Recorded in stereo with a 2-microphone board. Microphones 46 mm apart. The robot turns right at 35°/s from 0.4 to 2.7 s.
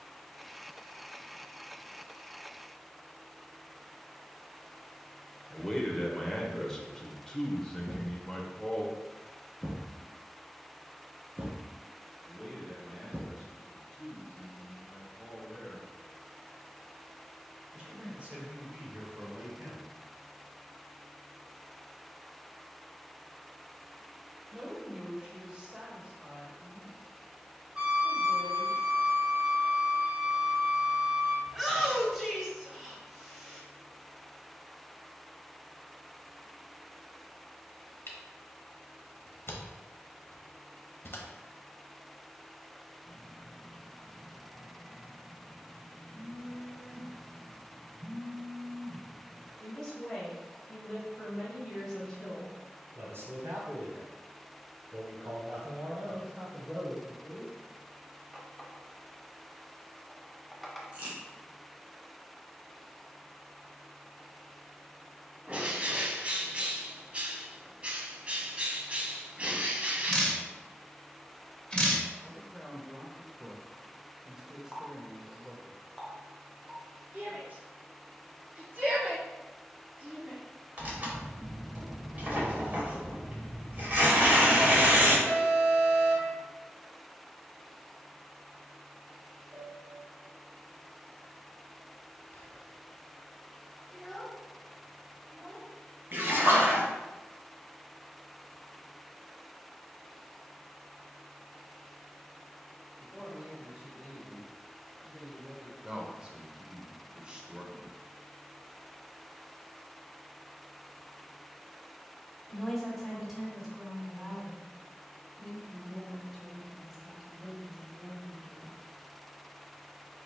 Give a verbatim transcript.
I waited at my address until two, thinking he might call. I waited at my address until two, thinking he might call there. Mister Grant said he would be here for a late dinner. Nobody knew if she was satisfied. Oh, Jesus! In this way, he lived for many years until... Let us live happily then. What we call nothing our own is not the road to fruition. Albert Brown dropped his book and stood staring at the slope. Damn it! Damn it! Damn it! Before he answered, she leaned and evenly whispered, "No," said he, was struggling. The noise outside the tent was growing louder. Link and the woman returned from his captivations in the opening garden.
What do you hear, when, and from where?
5.5 s a man speaking: 10° left (ahead or behind), 0.8 m
7.9 s a thud: 35° right (ahead or behind), 1.2 m
12.2 s a man speaking: centre (ahead or behind), 1.7 m
17.7 s a man speaking: 30° right (ahead or behind), 1.8 m
24.5 s a woman speaking: 20° right (ahead or behind), 1.3 m
27.8 s a trumpet: 25° right (ahead or behind), 1.3 m
31.4 s a shout: 5° right (ahead or behind), 1.4 m
38.1 s a camera shutter: 60° left (ahead or behind), 0.9 m
43.0 s a phone buzzing: 35° right (ahead or behind), 2 m
49.6 s a woman speaking: 15° left (ahead or behind), 1.9 m
53.0 s a man speaking: 65° right (ahead or behind), 2.0 m
56.1 s a man speaking: 20° right (ahead or behind), 1.2 m
58.3 s a running tap: centre (ahead or behind), 0.9 m
60.9 s a crack: 25° right (ahead or behind), 1.9 m
65.5 s a bird: 30° right (ahead or behind), 0.7 m
70.1 s dripping: 20° left (ahead or behind), 1.3 m
72.2 s a man speaking: 10° right (ahead or behind), 0.9 m
74.7 s a running tap: 10° right (ahead or behind), 1.0 m
77.1 s a shout: 40° right (ahead or behind), 2 m
80.8 s tearing paper: 40° right (ahead or behind), 1.7 m
85.3 s an alarm: 10° left (ahead or behind), 1.2 m
89.5 s a piano: 50° right (ahead or behind), 1.4 m
92.3 s whispering: 45° left (ahead or behind), 1.2 m
93.9 s a child speaking: centre (ahead or behind), 0.9 m
96.1 s a splash: 50° right (ahead or behind), 1.6 m
103.0 s a man speaking: 30° right (ahead or behind), 1.8 m
105.8 s a man speaking: 20° right (ahead or behind), 0.8 m
112.5 s a woman speaking: centre (ahead or behind), 1.7 m
115.4 s a woman speaking: centre (ahead or behind), 1.6 m